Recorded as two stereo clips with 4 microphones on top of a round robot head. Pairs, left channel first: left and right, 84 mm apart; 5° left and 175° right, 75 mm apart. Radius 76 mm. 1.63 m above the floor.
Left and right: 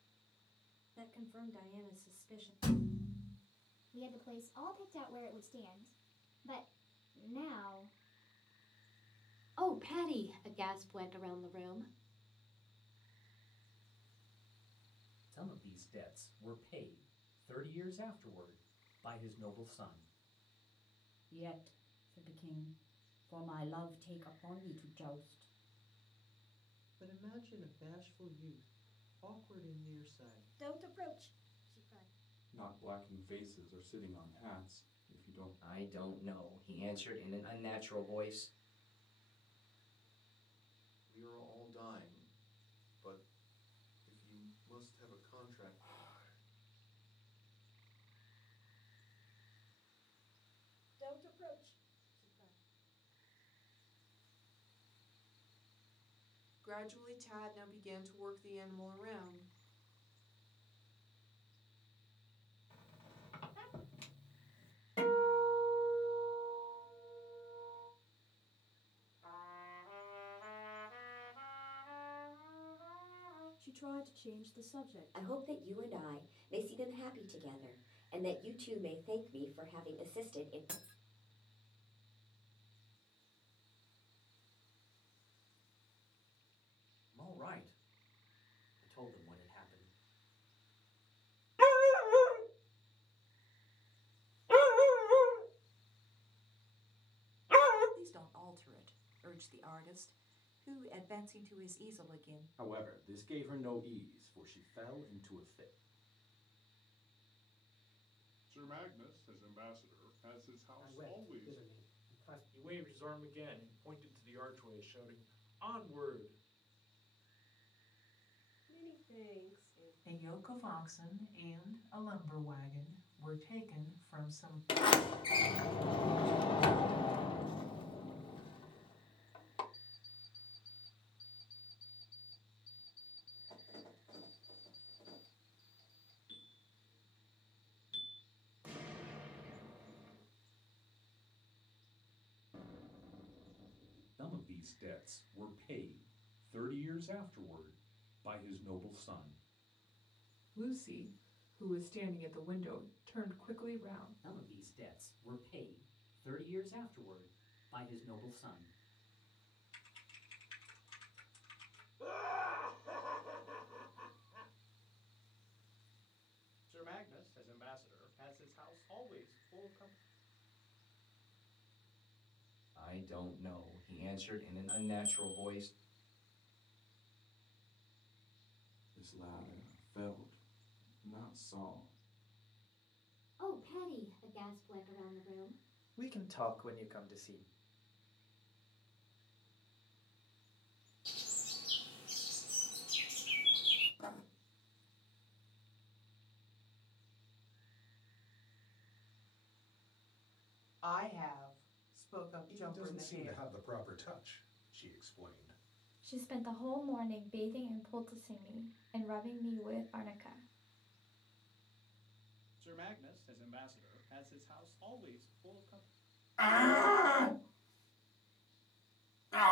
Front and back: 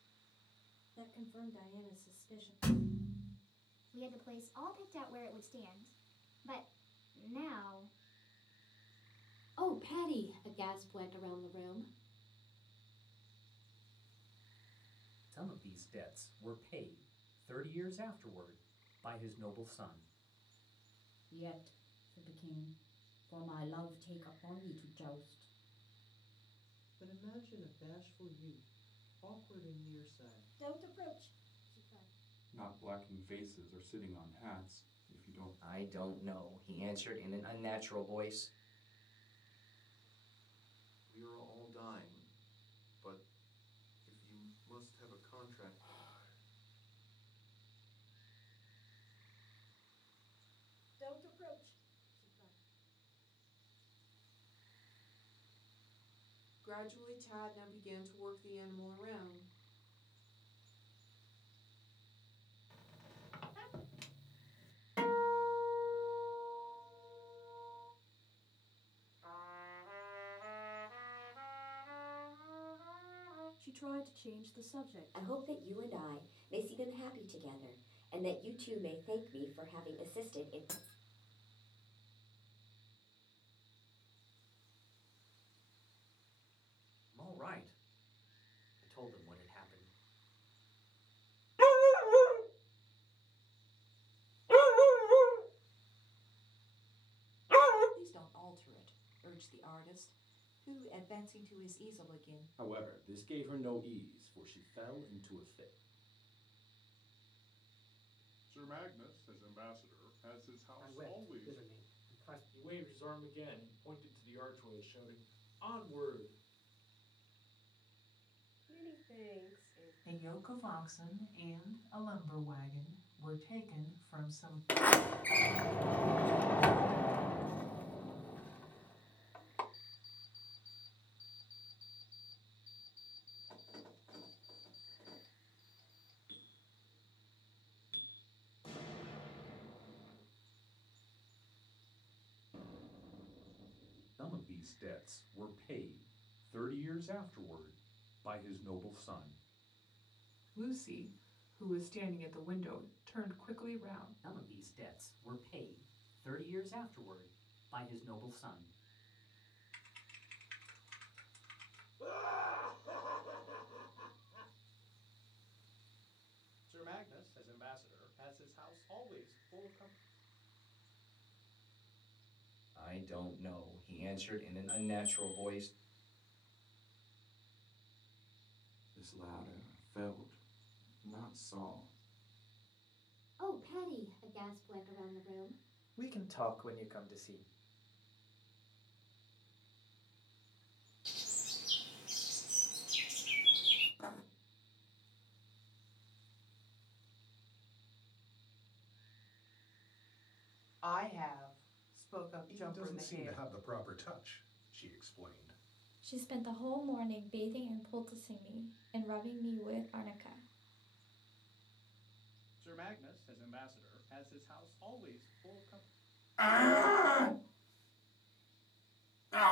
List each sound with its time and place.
1.0 s a woman speaking: 25° right, 0.8 m
2.6 s a thud: 75° left, 3 m
3.9 s a woman speaking: 115° left, 2.5 m
9.6 s a woman speaking: 10° right, 0.9 m
15.3 s a man speaking: 125° left, 1.3 m
21.3 s a woman speaking: 25° left, 0.7 m
27.0 s a woman speaking: 35° right, 0.7 m
30.6 s a woman speaking: 5° right, 0.9 m
32.5 s a man speaking: 115° left, 2.5 m
35.6 s a man speaking: 130° left, 1.1 m
41.1 s a man speaking: 65° left, 1.5 m
45.8 s whispering: 35° left, 0.7 m
51.0 s a woman speaking: 65° left, 1.6 m
56.6 s a woman speaking: straight ahead, 1.0 m
62.7 s a squeak: 90° left, 1.2 m
65.0 s a guitar: 120° left, 1.7 m
69.2 s a trumpet: 130° left, 1.0 m
73.6 s a woman speaking: 110° left, 2 m
75.1 s a woman speaking: 135° right, 0.7 m
80.7 s breaking glass: 35° right, 0.7 m
87.1 s a man speaking: 85° left, 1.3 m
91.6 s a dog barking: 30° left, 1.0 m
98.0 s a woman speaking: 30° right, 0.7 m
102.6 s a man speaking: 160° right, 0.8 m
108.5 s a man speaking: 120° right, 0.5 m
110.8 s a man speaking: 100° left, 2 m
112.5 s a man speaking: 15° right, 1.0 m
118.7 s a woman speaking: 115° left, 2.5 m
120.0 s a woman speaking: 40° left, 1.5 m
124.7 s a sliding door: 70° left, 0.6 m
129.7 s an alarm clock: 110° left, 2.5 m
136.3 s a bell: 125° left, 1.4 m
138.6 s an explosion: 25° right, 1.0 m
142.5 s an explosion: 160° right, 0.7 m
144.2 s a man speaking: 90° right, 0.7 m
150.6 s a woman speaking: 80° left, 2.5 m
154.2 s a man speaking: 90° left, 3 m
159.7 s typing on a keyboard: 80° left, 2.5 m
162.0 s laughter: 10° left, 1.1 m
166.7 s a man speaking: 160° left, 0.7 m
172.8 s a man speaking: 90° left, 3 m
174.7 s a bell: 120° right, 0.6 m
178.9 s a man speaking: 95° left, 1.6 m
183.4 s a woman speaking: 125° left, 0.9 m
186.0 s a man speaking: 45° left, 0.8 m
191.1 s a bird: 110° left, 1.1 m
194.0 s writing: 65° left, 0.6 m
200.8 s a woman speaking: 75° left, 1.4 m
202.5 s a man speaking: 75° left, 2 m
206.0 s a woman speaking: 165° right, 0.6 m
212.6 s a man speaking: 95° right, 0.7 m
216.4 s a shout: 45° left, 1.2 m